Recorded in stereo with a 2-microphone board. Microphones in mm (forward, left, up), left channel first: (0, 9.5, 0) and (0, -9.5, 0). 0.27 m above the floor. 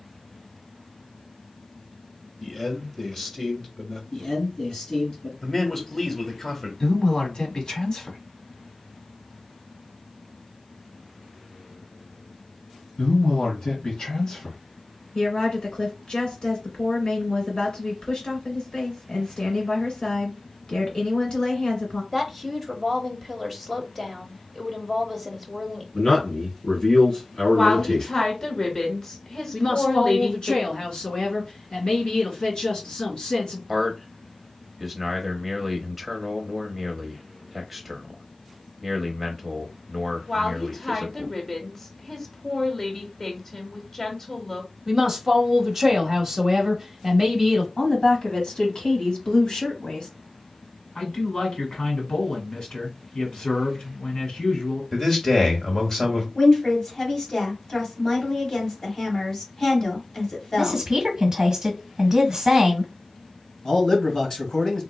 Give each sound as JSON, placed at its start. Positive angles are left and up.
{"t": 2.4, "sound": "a man speaking", "side_deg": 20, "distance_m": 1.0}
{"t": 4.1, "sound": "a man speaking", "side_deg": 55, "distance_m": 2.5}
{"t": 5.4, "sound": "a man speaking", "side_deg": 20, "distance_m": 0.9}
{"t": 6.8, "sound": "a man speaking", "side_deg": 40, "distance_m": 1.5}
{"t": 13.0, "sound": "a man speaking", "side_deg": 45, "distance_m": 2.0}
{"t": 15.2, "sound": "a woman speaking", "side_deg": 45, "distance_m": 3.0}
{"t": 22.1, "sound": "a woman speaking", "side_deg": 15, "distance_m": 0.9}
{"t": 25.9, "sound": "a man speaking", "side_deg": 35, "distance_m": 2.0}
{"t": 27.5, "sound": "a woman speaking", "side_deg": 25, "distance_m": 1.3}
{"t": 29.5, "sound": "a woman speaking", "side_deg": 50, "distance_m": 2.5}
{"t": 33.7, "sound": "a man speaking", "side_deg": -10, "distance_m": 0.9}
{"t": 40.3, "sound": "a woman speaking", "side_deg": 15, "distance_m": 0.9}
{"t": 44.9, "sound": "a woman speaking", "side_deg": -20, "distance_m": 0.9}
{"t": 47.8, "sound": "a woman speaking", "side_deg": 45, "distance_m": 1.8}
{"t": 51.0, "sound": "a man speaking", "side_deg": 45, "distance_m": 2.0}
{"t": 54.9, "sound": "a man speaking", "side_deg": 25, "distance_m": 1.5}
{"t": 56.4, "sound": "a woman speaking", "side_deg": 25, "distance_m": 1.9}
{"t": 60.6, "sound": "a woman speaking", "side_deg": -35, "distance_m": 1.5}
{"t": 63.6, "sound": "a man speaking", "side_deg": 35, "distance_m": 1.4}